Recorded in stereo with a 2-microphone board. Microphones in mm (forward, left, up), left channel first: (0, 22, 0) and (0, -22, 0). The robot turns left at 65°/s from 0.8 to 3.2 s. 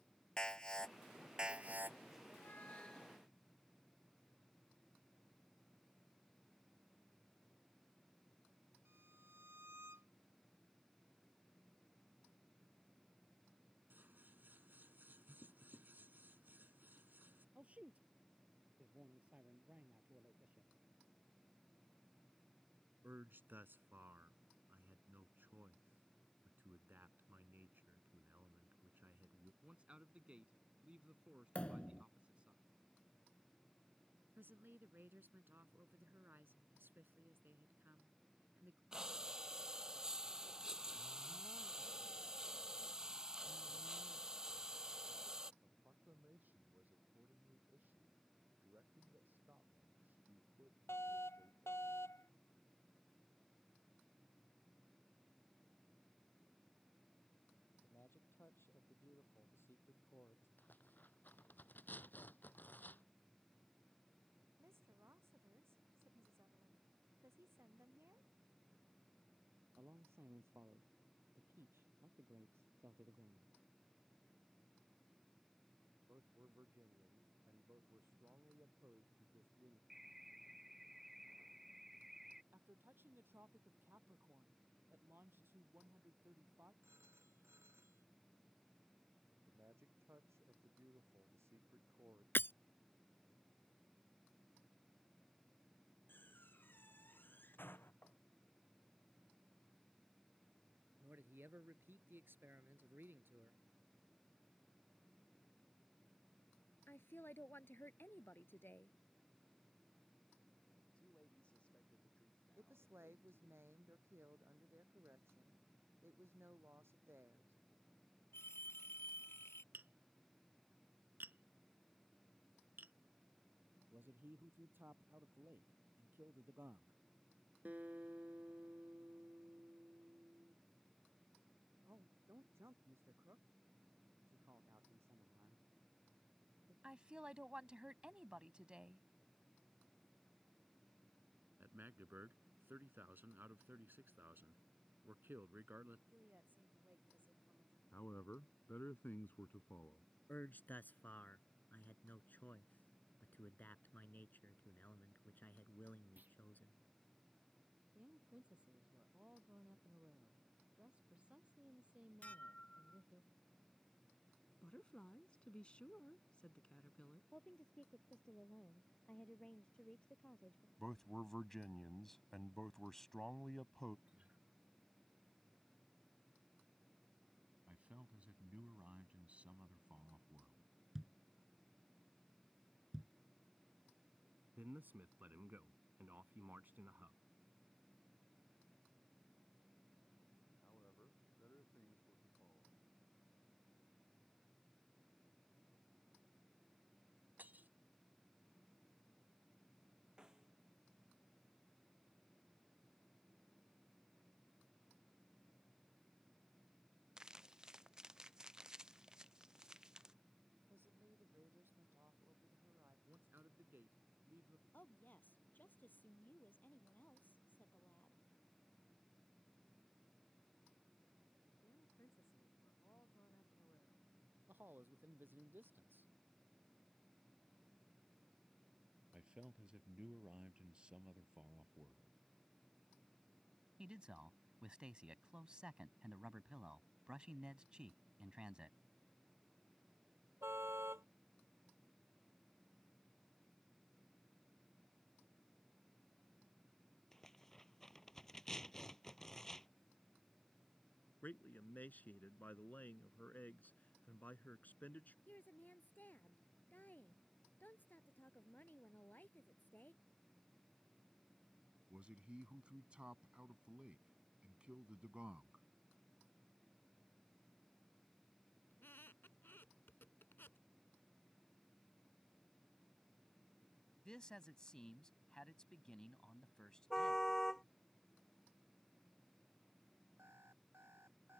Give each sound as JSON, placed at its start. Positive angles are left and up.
{"t": 0.4, "sound": "an alarm", "azimuth_deg": 20}
{"t": 2.3, "sound": "a squeak", "azimuth_deg": 70}
{"t": 8.8, "sound": "a violin", "side_deg": -70}
{"t": 13.9, "sound": "scissors", "side_deg": -50}
{"t": 17.6, "sound": "a man speaking", "side_deg": -30}
{"t": 23.0, "sound": "a man speaking", "side_deg": -55}
{"t": 29.6, "sound": "a man speaking", "side_deg": -30}
{"t": 31.6, "sound": "a pop", "side_deg": 30}
{"t": 34.4, "sound": "a woman speaking", "side_deg": -55}
{"t": 38.9, "sound": "breathing", "side_deg": -15}
{"t": 45.6, "sound": "a man speaking", "side_deg": -45}
{"t": 50.9, "sound": "a fire alarm", "side_deg": 80}
{"t": 57.7, "sound": "a man speaking", "side_deg": 65}
{"t": 60.6, "sound": "tearing paper", "side_deg": 45}
{"t": 64.6, "sound": "a woman speaking", "side_deg": -75}
{"t": 69.8, "sound": "a man speaking", "side_deg": -75}
{"t": 76.1, "sound": "a man speaking", "side_deg": -75}
{"t": 79.9, "sound": "an alarm", "side_deg": -10}
{"t": 82.5, "sound": "a woman speaking", "side_deg": -60}
{"t": 86.8, "sound": "a phone ringing", "side_deg": -75}
{"t": 89.3, "sound": "a man speaking", "side_deg": -80}
{"t": 92.3, "sound": "breaking glass", "side_deg": 60}
{"t": 96.1, "sound": "a door slam", "side_deg": 50}
{"t": 98.0, "sound": "tapping", "side_deg": 60}
{"t": 101.0, "sound": "a man speaking", "side_deg": -55}
{"t": 106.9, "sound": "a woman speaking", "side_deg": 55}
{"t": 110.9, "sound": "a man speaking", "side_deg": 25}
{"t": 112.6, "sound": "a woman speaking", "side_deg": -70}
{"t": 118.3, "sound": "a phone ringing", "side_deg": 80}
{"t": 119.7, "sound": "tapping", "side_deg": -60}
{"t": 123.9, "sound": "a man speaking", "side_deg": -55}
{"t": 127.7, "sound": "a guitar", "side_deg": -40}
{"t": 131.8, "sound": "a man speaking", "side_deg": -85}
{"t": 136.8, "sound": "a woman speaking", "side_deg": -25}
{"t": 141.6, "sound": "a man speaking", "side_deg": -55}
{"t": 146.1, "sound": "a woman speaking", "side_deg": -45}
{"t": 147.9, "sound": "a man speaking", "side_deg": 50}
{"t": 150.3, "sound": "a man speaking", "side_deg": 45}
{"t": 156.2, "sound": "a clunk", "side_deg": -45}
{"t": 157.9, "sound": "a woman speaking", "side_deg": -25}
{"t": 162.2, "sound": "dishes clattering", "side_deg": 35}
{"t": 164.6, "sound": "a woman speaking", "side_deg": 25}
{"t": 167.3, "sound": "a woman speaking", "side_deg": 25}
{"t": 170.8, "sound": "a man speaking", "side_deg": 10}
{"t": 174.1, "sound": "a guitar", "side_deg": -30}
{"t": 177.7, "sound": "a man speaking", "side_deg": -35}
{"t": 180.9, "sound": "a thud", "side_deg": -10}
{"t": 184.6, "sound": "a man speaking", "side_deg": -50}
{"t": 190.6, "sound": "a man speaking", "side_deg": 55}
{"t": 197.4, "sound": "breaking glass", "side_deg": -40}
{"t": 200.2, "sound": "a snare drum", "side_deg": -20}
{"t": 207.2, "sound": "crumpling", "side_deg": -15}
{"t": 210.7, "sound": "a woman speaking", "side_deg": -60}
{"t": 213.1, "sound": "a man speaking", "side_deg": -60}
{"t": 214.7, "sound": "a woman speaking", "side_deg": 45}
{"t": 221.6, "sound": "a woman speaking", "side_deg": 85}
{"t": 224.5, "sound": "a man speaking", "side_deg": -55}
{"t": 229.1, "sound": "a man speaking", "side_deg": -25}
{"t": 233.8, "sound": "a man speaking", "side_deg": -25}
{"t": 240.4, "sound": "a car horn", "side_deg": -70}
{"t": 247.1, "sound": "tearing paper", "side_deg": 10}
{"t": 251.2, "sound": "a man speaking", "side_deg": 40}
{"t": 255.3, "sound": "a woman speaking", "side_deg": 40}
{"t": 261.9, "sound": "a man speaking", "side_deg": -25}
{"t": 268.7, "sound": "a squeak", "side_deg": 60}
{"t": 274.1, "sound": "a man speaking", "side_deg": 20}
{"t": 276.9, "sound": "a car horn", "side_deg": 10}
{"t": 280.2, "sound": "an alarm clock", "side_deg": -80}